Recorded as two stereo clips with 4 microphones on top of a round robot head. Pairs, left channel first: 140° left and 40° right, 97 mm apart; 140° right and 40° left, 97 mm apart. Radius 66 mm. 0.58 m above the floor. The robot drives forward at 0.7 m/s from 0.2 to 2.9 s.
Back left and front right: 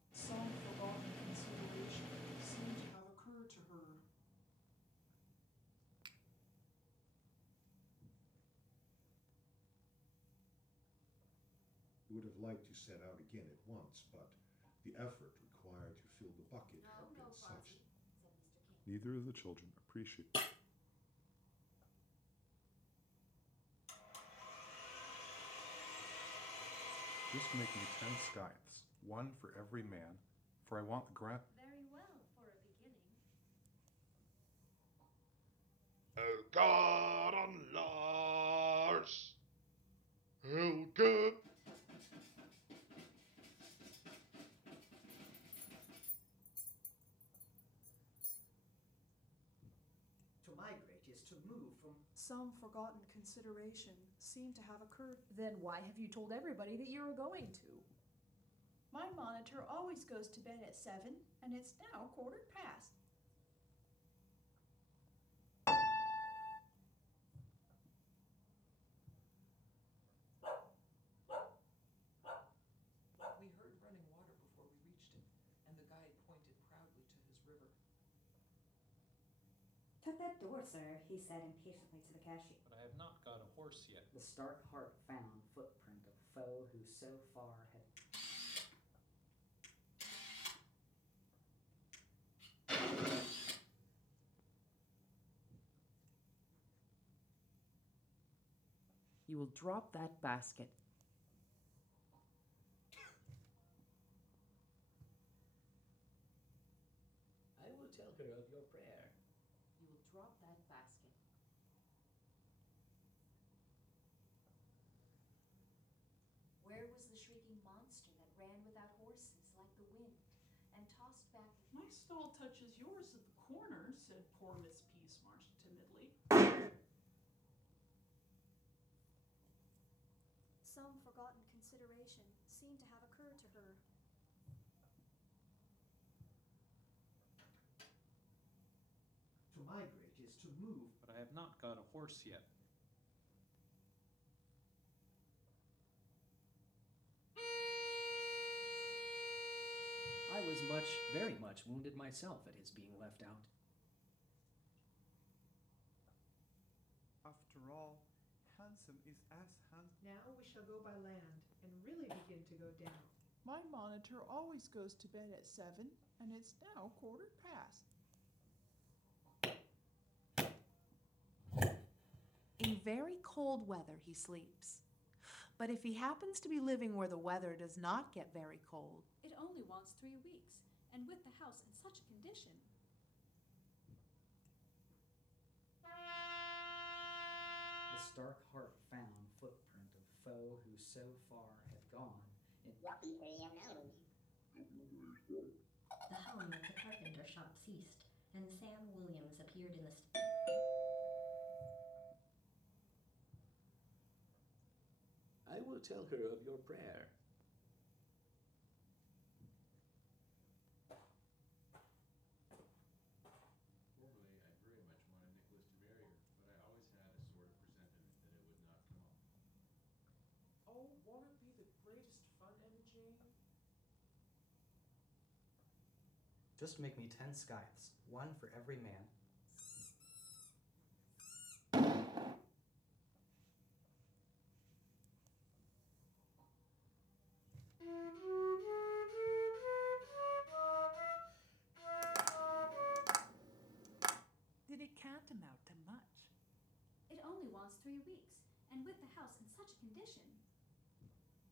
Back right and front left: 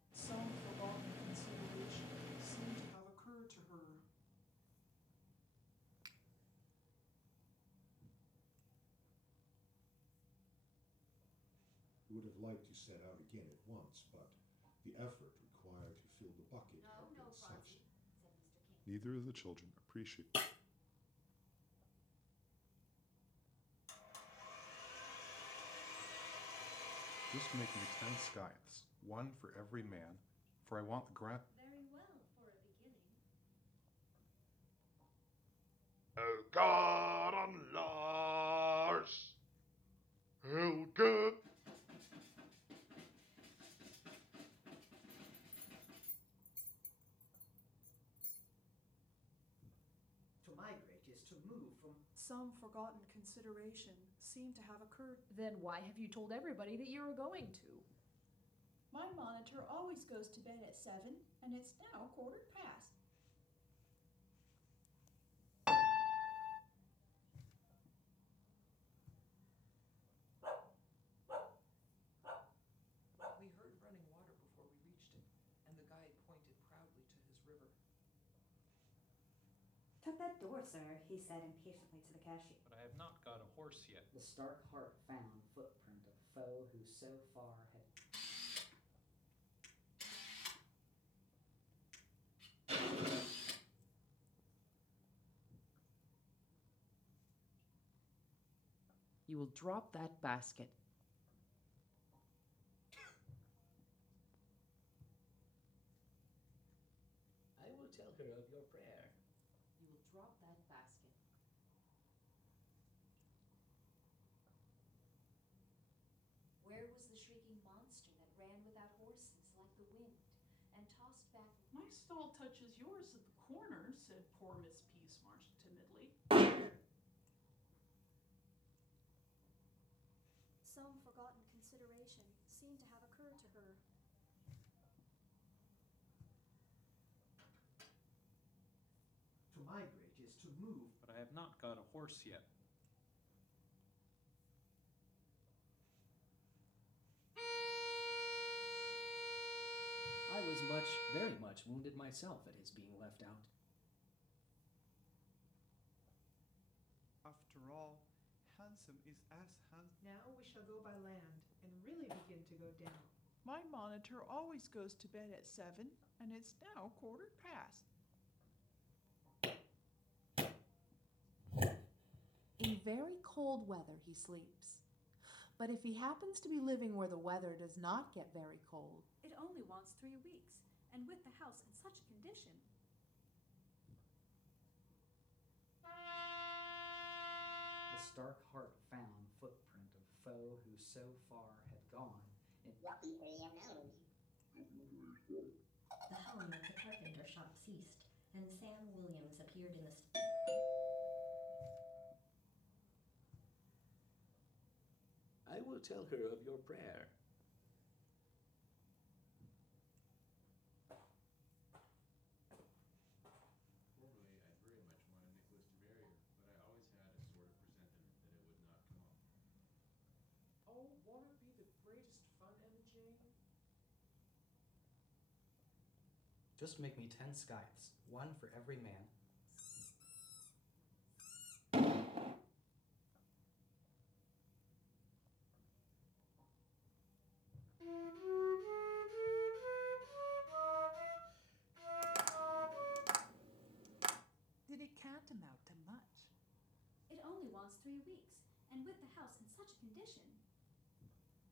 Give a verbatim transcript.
Some forgotten consideration seemed to have occurred to her. We would have liked to set out again at once, but the effort required to fill the bucket no, had been no, such. Said Mister King. Neither of the children appreciated it. Just make me ten scythes, one for every man, for I want the grant. Very well, for a beginning. Elgar and Lars! Helge! To migrate is to move from... Some forgotten consideration seemed to have occurred. Then why have you told everybody that you were going to? My monitor always goes to bed at seven, and it's now quarter past. We heard running water before we reached it, and the guide pointed proudly to his river. Tut that door, sir, he said impatiently to the cashier. But I have not got a horse yet. The stark heart found footprint of a foe who so far had... You will drop that basket. I will tell her of your prayer. You will drop that basket. Where was the shrieking monster that ran without horses like the wind and tossed back? My stall touches yours at the corner, said poor Miss Peasemarsh timidly. Some forgotten consideration seemed to have occurred to her. To migrate is to move. But I have not got a horse yet. I was much, very much wounded myself at his being left out. After all, handsome is as handsome. Now we shall go by land and really begin to go down. My monitor always goes to bed at seven, and it's now quarter past. In very cold weather he sleeps. But if he happens to be living where the weather does not get very cold... It only wants three weeks, and with the house in such a condition... The stark heart found footprint of foe who so far had gone... In what do you know? The hum of the carpenter shop ceased, and Sam Williams appeared in the... St- I will tell her of your prayer. Formerly, I very much wanted Nicholas to marry her, but I always had a sort of presentiment that it would not come off. Oh, won't it be the greatest fun, Emma Jane? Just make me ten scythes, one for every man. Amount to much. It only wants three weeks, and with the house in such a condition.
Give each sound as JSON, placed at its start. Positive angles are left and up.
{"t": 0.1, "sound": "a woman speaking", "azimuth_deg": 150, "distance_m": 3.0}
{"t": 6.0, "sound": "a finger snap", "azimuth_deg": -5, "distance_m": 0.9}
{"t": 12.1, "sound": "a man speaking", "azimuth_deg": 65, "distance_m": 4.5}
{"t": 16.8, "sound": "a woman speaking", "azimuth_deg": 140, "distance_m": 7.5}
{"t": 18.9, "sound": "a man speaking", "azimuth_deg": 130, "distance_m": 0.6}
{"t": 20.3, "sound": "breaking glass", "azimuth_deg": -175, "distance_m": 4.5}
{"t": 23.9, "sound": "a blender", "azimuth_deg": 155, "distance_m": 4.0}
{"t": 27.3, "sound": "a man speaking", "azimuth_deg": 170, "distance_m": 0.7}
{"t": 31.5, "sound": "a woman speaking", "azimuth_deg": 65, "distance_m": 3.5}
{"t": 36.2, "sound": "singing", "azimuth_deg": -30, "distance_m": 0.6}
{"t": 41.4, "sound": "dishes clattering", "azimuth_deg": 125, "distance_m": 7.0}
{"t": 45.1, "sound": "a bell", "azimuth_deg": 145, "distance_m": 0.8}
{"t": 50.4, "sound": "a man speaking", "azimuth_deg": 115, "distance_m": 6.5}
{"t": 52.2, "sound": "a woman speaking", "azimuth_deg": 100, "distance_m": 1.4}
{"t": 55.3, "sound": "a woman speaking", "azimuth_deg": -20, "distance_m": 0.9}
{"t": 58.9, "sound": "a woman speaking", "azimuth_deg": 40, "distance_m": 1.9}
{"t": 65.7, "sound": "a piano", "azimuth_deg": 110, "distance_m": 0.8}
{"t": 70.4, "sound": "a dog barking", "azimuth_deg": 105, "distance_m": 2.5}
{"t": 73.3, "sound": "a woman speaking", "azimuth_deg": 145, "distance_m": 3.0}
{"t": 80.0, "sound": "a woman speaking", "azimuth_deg": 140, "distance_m": 1.9}
{"t": 82.6, "sound": "a man speaking", "azimuth_deg": -30, "distance_m": 1.4}
{"t": 84.1, "sound": "a man speaking", "azimuth_deg": 75, "distance_m": 1.6}
{"t": 88.0, "sound": "a camera shutter", "azimuth_deg": 135, "distance_m": 7.0}
{"t": 92.7, "sound": "a zipper", "azimuth_deg": 55, "distance_m": 2.5}
{"t": 99.3, "sound": "a woman speaking", "azimuth_deg": 160, "distance_m": 0.6}
{"t": 102.9, "sound": "a cough", "azimuth_deg": 135, "distance_m": 2.5}
{"t": 107.6, "sound": "a man speaking", "azimuth_deg": 175, "distance_m": 3.0}
{"t": 109.8, "sound": "a woman speaking", "azimuth_deg": 100, "distance_m": 4.5}
{"t": 116.6, "sound": "a woman speaking", "azimuth_deg": 85, "distance_m": 4.0}
{"t": 121.7, "sound": "a woman speaking", "azimuth_deg": 145, "distance_m": 4.0}
{"t": 126.3, "sound": "hammering", "azimuth_deg": 15, "distance_m": 0.9}
{"t": 130.6, "sound": "a woman speaking", "azimuth_deg": 90, "distance_m": 1.7}
{"t": 137.4, "sound": "a microwave", "azimuth_deg": 105, "distance_m": 5.5}
{"t": 139.5, "sound": "a man speaking", "azimuth_deg": 140, "distance_m": 5.5}
{"t": 141.0, "sound": "a man speaking", "azimuth_deg": -85, "distance_m": 1.1}
{"t": 147.3, "sound": "a violin", "azimuth_deg": 130, "distance_m": 6.5}
{"t": 150.3, "sound": "a man speaking", "azimuth_deg": -135, "distance_m": 0.9}
{"t": 157.2, "sound": "a man speaking", "azimuth_deg": 120, "distance_m": 1.0}
{"t": 160.0, "sound": "a woman speaking", "azimuth_deg": 130, "distance_m": 4.5}
{"t": 162.1, "sound": "footsteps", "azimuth_deg": 175, "distance_m": 0.8}
{"t": 163.4, "sound": "a woman speaking", "azimuth_deg": -60, "distance_m": 0.8}
{"t": 169.4, "sound": "a clap", "azimuth_deg": 45, "distance_m": 2.0}
{"t": 172.6, "sound": "a woman speaking", "azimuth_deg": 45, "distance_m": 0.8}
{"t": 179.2, "sound": "a woman speaking", "azimuth_deg": 110, "distance_m": 1.3}
{"t": 185.8, "sound": "a trumpet", "azimuth_deg": 175, "distance_m": 4.0}
{"t": 187.9, "sound": "a man speaking", "azimuth_deg": 120, "distance_m": 3.0}
{"t": 192.8, "sound": "laughter", "azimuth_deg": 80, "distance_m": 1.3}
{"t": 196.1, "sound": "a woman speaking", "azimuth_deg": 100, "distance_m": 6.0}
{"t": 200.1, "sound": "a doorbell", "azimuth_deg": 80, "distance_m": 2.5}
{"t": 205.5, "sound": "a man speaking", "azimuth_deg": -90, "distance_m": 1.2}
{"t": 210.9, "sound": "footsteps", "azimuth_deg": 110, "distance_m": 1.8}
{"t": 214.0, "sound": "a man speaking", "azimuth_deg": 120, "distance_m": 7.5}
{"t": 220.7, "sound": "a woman speaking", "azimuth_deg": 95, "distance_m": 3.0}
{"t": 226.6, "sound": "a man speaking", "azimuth_deg": -170, "distance_m": 2.5}
{"t": 229.5, "sound": "a squeak", "azimuth_deg": 180, "distance_m": 1.3}
{"t": 231.7, "sound": "an explosion", "azimuth_deg": 10, "distance_m": 0.8}
{"t": 237.8, "sound": "a flute", "azimuth_deg": 90, "distance_m": 2.5}
{"t": 242.0, "sound": "tapping", "azimuth_deg": 10, "distance_m": 0.7}
{"t": 244.7, "sound": "a woman speaking", "azimuth_deg": 10, "distance_m": 0.9}
{"t": 247.1, "sound": "a woman speaking", "azimuth_deg": 90, "distance_m": 5.0}